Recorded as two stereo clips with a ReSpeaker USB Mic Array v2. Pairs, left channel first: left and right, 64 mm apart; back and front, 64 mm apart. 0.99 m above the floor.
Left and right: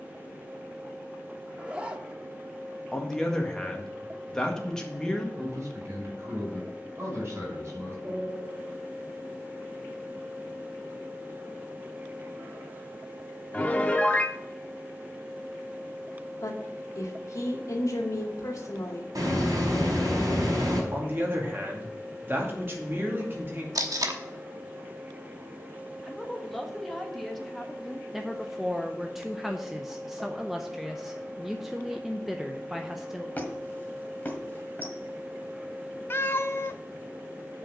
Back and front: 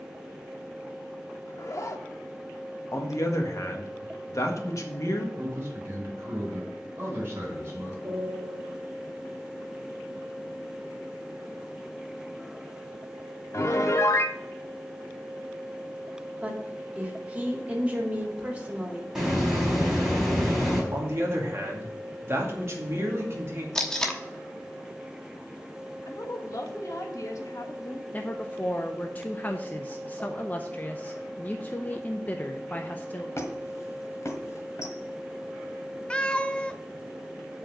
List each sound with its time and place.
1.5 s a zipper: 160° right, 0.8 m
2.9 s a man speaking: 170° left, 1.7 m
5.4 s a man speaking: 50° right, 4.5 m
8.1 s a piano: 45° right, 2 m
13.5 s a piano: 155° left, 0.8 m
16.4 s a woman speaking: 65° left, 2 m
19.1 s a hiss: 80° right, 4.5 m
20.9 s a man speaking: 40° right, 2 m
23.8 s tape being pulled: 100° right, 1.0 m
26.0 s a woman speaking: 175° left, 1.5 m
28.1 s a woman speaking: 170° right, 0.7 m
33.4 s a squeak: 150° left, 1.6 m
36.1 s a cat meowing: 115° left, 0.5 m